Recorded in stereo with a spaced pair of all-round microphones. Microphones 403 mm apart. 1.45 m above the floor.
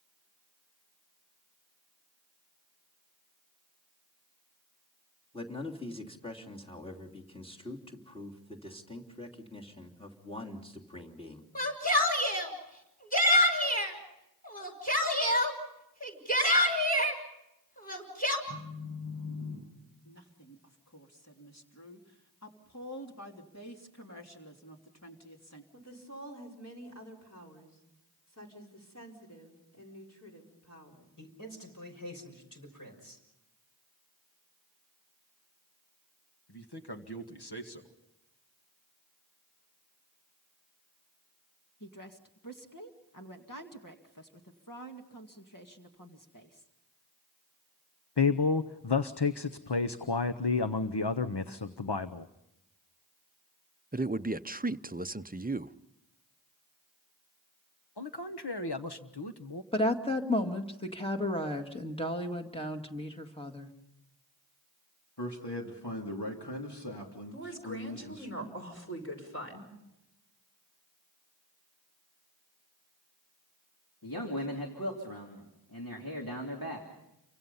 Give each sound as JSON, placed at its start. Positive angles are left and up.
{"t": 5.3, "sound": "a man speaking", "side_deg": 15, "distance_m": 3.0}
{"t": 11.6, "sound": "a shout", "side_deg": 20, "distance_m": 6.0}
{"t": 18.5, "sound": "a phone buzzing", "side_deg": 70, "distance_m": 10.0}
{"t": 20.1, "sound": "a woman speaking", "side_deg": 40, "distance_m": 3.0}
{"t": 25.7, "sound": "a woman speaking", "side_deg": 40, "distance_m": 5.0}
{"t": 31.2, "sound": "a man speaking", "side_deg": 50, "distance_m": 6.0}
{"t": 36.5, "sound": "a man speaking", "side_deg": 75, "distance_m": 1.8}
{"t": 41.8, "sound": "a woman speaking", "side_deg": 55, "distance_m": 2.0}
{"t": 48.2, "sound": "a man speaking", "side_deg": 80, "distance_m": 0.8}
{"t": 53.9, "sound": "a man speaking", "side_deg": -20, "distance_m": 0.6}
{"t": 58.0, "sound": "a man speaking", "side_deg": 75, "distance_m": 1.3}
{"t": 59.7, "sound": "a woman speaking", "side_deg": 15, "distance_m": 2.0}
{"t": 65.2, "sound": "a man speaking", "side_deg": 80, "distance_m": 3.0}
{"t": 67.3, "sound": "a woman speaking", "side_deg": 35, "distance_m": 6.0}
{"t": 74.0, "sound": "a man speaking", "side_deg": 60, "distance_m": 3.0}